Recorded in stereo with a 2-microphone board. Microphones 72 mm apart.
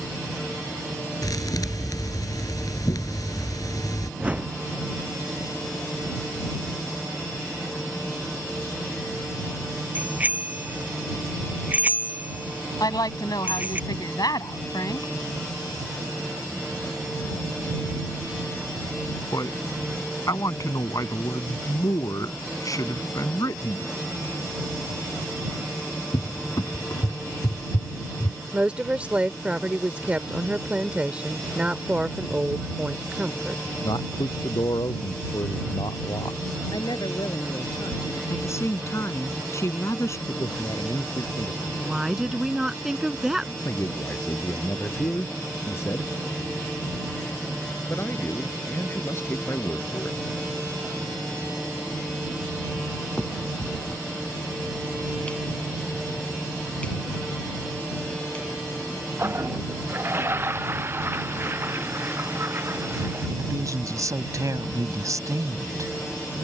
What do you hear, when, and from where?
1.2 s a thud: 60° left (ahead or behind)
4.2 s a whoosh: 20° right (ahead or behind)
9.9 s a bicycle bell: 25° right (ahead or behind)
12.8 s a woman speaking: 70° left (ahead or behind)
19.3 s a man speaking: 55° left (ahead or behind)
26.1 s a cupboard door: 80° left
28.5 s a woman speaking: 20° right (ahead or behind)
33.8 s a man speaking: 80° left
36.7 s a woman speaking: 80° left
38.3 s a woman speaking: 45° left (ahead or behind)
40.3 s a man speaking: 70° left (ahead or behind)
41.8 s a woman speaking: 5° right (ahead or behind)
43.6 s a man speaking: 40° left (ahead or behind)
47.9 s a man speaking: 35° left (ahead or behind)
53.2 s a finger snap: 20° left (ahead or behind)
59.2 s a toilet flushing: 35° right (ahead or behind)
63.4 s a woman speaking: 50° right (ahead or behind)